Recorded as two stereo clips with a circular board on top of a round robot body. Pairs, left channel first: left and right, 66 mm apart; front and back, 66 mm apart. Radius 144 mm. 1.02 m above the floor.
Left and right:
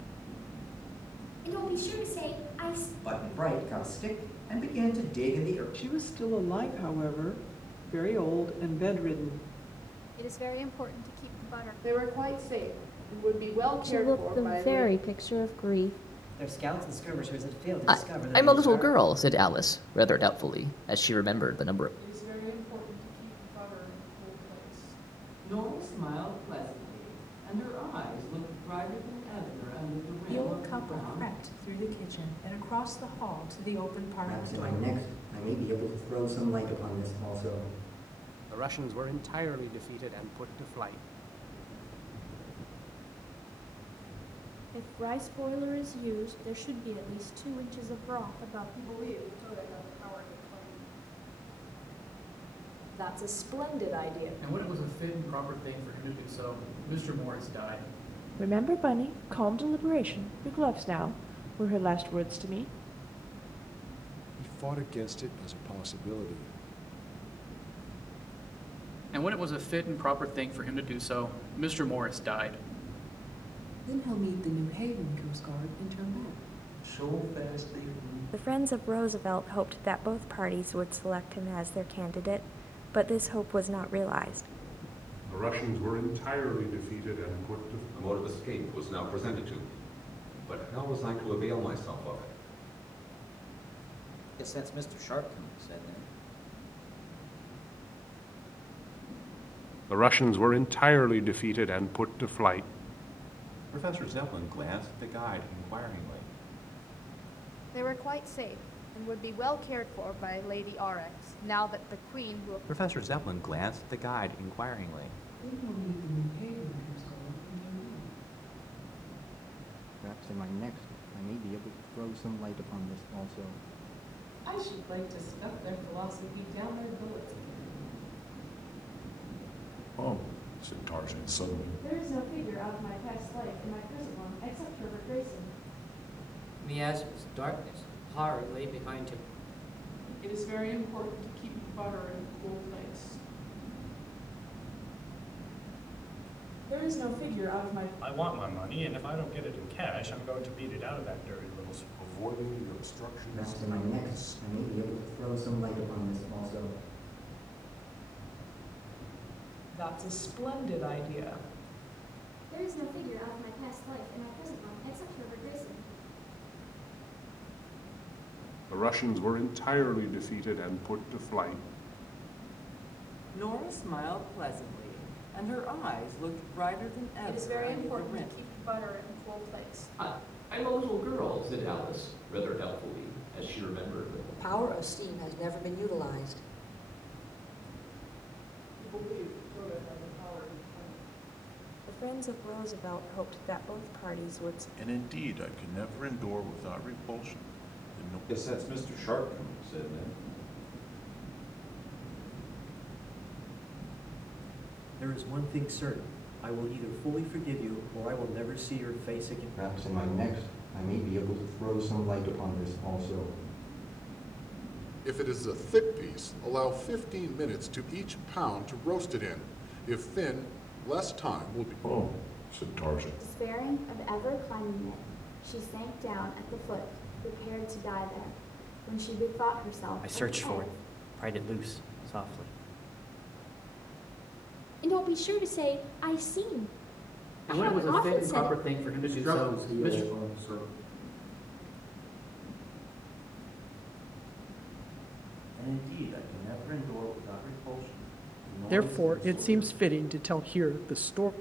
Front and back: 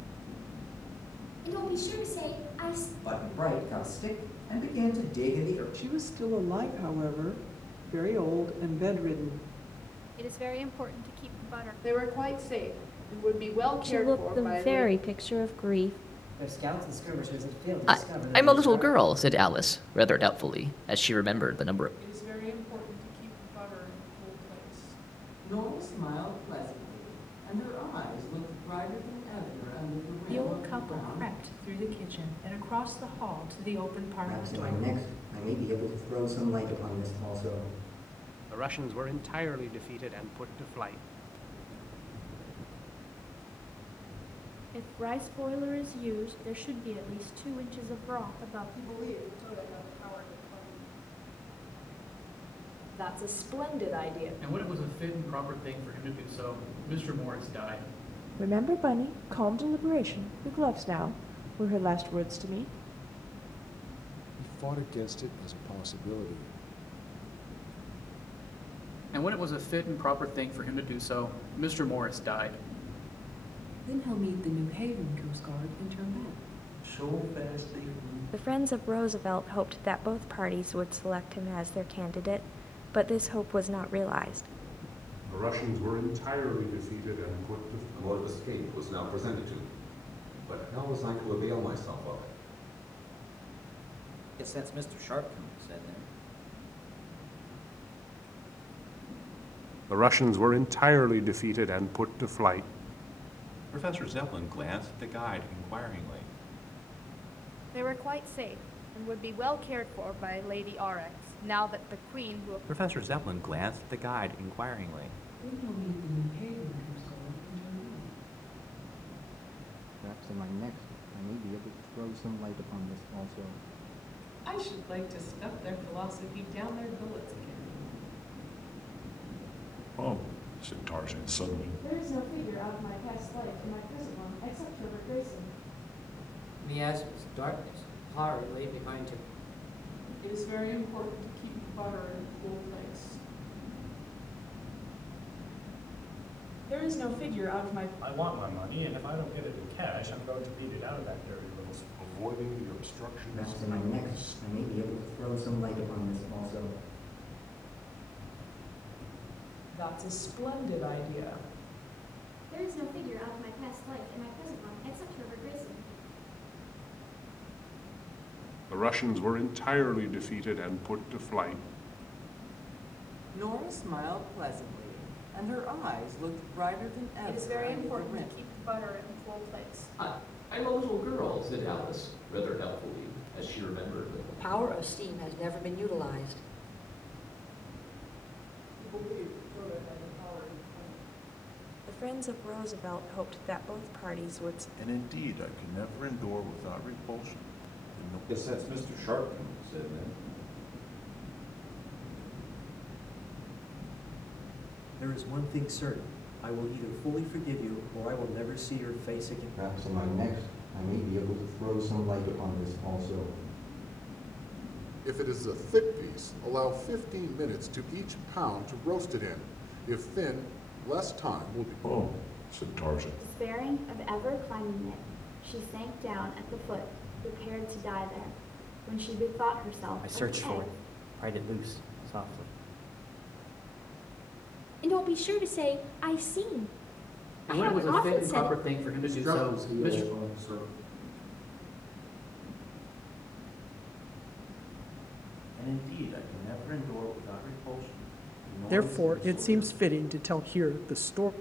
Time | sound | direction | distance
1.4 | a woman speaking | 30° left | 9 m
3.0 | a man speaking | 10° left | 7.5 m
5.7 | a woman speaking | 155° left | 1.6 m
10.2 | a woman speaking | 115° left | 1.1 m
11.8 | a woman speaking | 85° right | 1.8 m
13.8 | a woman speaking | 85° left | 0.5 m
16.4 | a man speaking | 175° right | 6.5 m
17.9 | a man speaking | 90° left | 0.6 m
22.0 | a woman speaking | 90° right | 6 m
25.4 | a woman speaking | 20° right | 9 m
30.3 | a woman speaking | 120° left | 3 m
34.3 | a man speaking | 145° right | 9 m
38.5 | a man speaking | 105° right | 0.6 m
44.7 | a woman speaking | 115° right | 1.5 m
48.8 | a woman speaking | 30° right | 7 m
52.9 | a woman speaking | 120° right | 2.5 m
54.4 | a man speaking | 110° right | 4 m
58.4 | a woman speaking | 155° right | 0.6 m
64.4 | a man speaking | 5° right | 0.6 m
69.1 | a man speaking | 10° right | 1.3 m
73.9 | a woman speaking | 125° right | 2.5 m
76.8 | a man speaking | 130° right | 5.5 m
78.3 | a woman speaking | 120° right | 0.6 m
85.3 | a man speaking | 150° right | 9 m
87.9 | a man speaking | 170° right | 7.5 m
94.4 | a man speaking | 125° left | 1.0 m
99.9 | a man speaking | 155° left | 0.6 m
103.7 | a man speaking | 90° right | 1.9 m
107.7 | a woman speaking | 125° left | 0.8 m
112.7 | a man speaking | 130° left | 0.6 m
115.4 | a woman speaking | 60° left | 4.5 m
120.0 | a man speaking | 165° right | 0.7 m
124.5 | a woman speaking | 85° right | 6.5 m
130.0 | a man speaking | 80° left | 1.8 m
131.8 | a woman speaking | 20° left | 8.5 m
136.6 | a man speaking | 5° right | 3 m
140.2 | a woman speaking | 10° left | 8 m
146.7 | a woman speaking | 80° right | 6 m
148.0 | a man speaking | 175° right | 4 m
152.0 | a man speaking | 115° left | 4 m
153.3 | a man speaking | 50° right | 8 m
159.7 | a woman speaking | 15° left | 4 m
162.5 | a woman speaking | 115° right | 9.5 m
168.7 | a man speaking | 80° left | 1.1 m
173.3 | a woman speaking | 140° left | 2.5 m
177.2 | a woman speaking | 130° right | 4 m
180.0 | a man speaking | 25° right | 9.5 m
184.3 | a woman speaking | 65° left | 2.5 m
188.8 | a woman speaking | 145° right | 4.5 m
191.9 | a woman speaking | 95° left | 1.3 m
194.8 | a man speaking | 10° left | 1.3 m
198.3 | a man speaking | 160° left | 2.5 m
205.0 | a man speaking | 30° right | 2 m
209.6 | a man speaking | 170° right | 4 m
215.1 | a man speaking | 175° right | 1.7 m
221.8 | a man speaking | 35° left | 3.5 m
223.2 | a woman speaking | 120° left | 2.5 m
230.0 | a man speaking | straight behind | 1.3 m
234.8 | a woman speaking | 60° left | 0.7 m
237.5 | a man speaking | 45° left | 2.0 m
239.0 | a man speaking | 150° right | 9.5 m
245.6 | a man speaking | 45° right | 7 m
248.7 | a woman speaking | 145° right | 0.8 m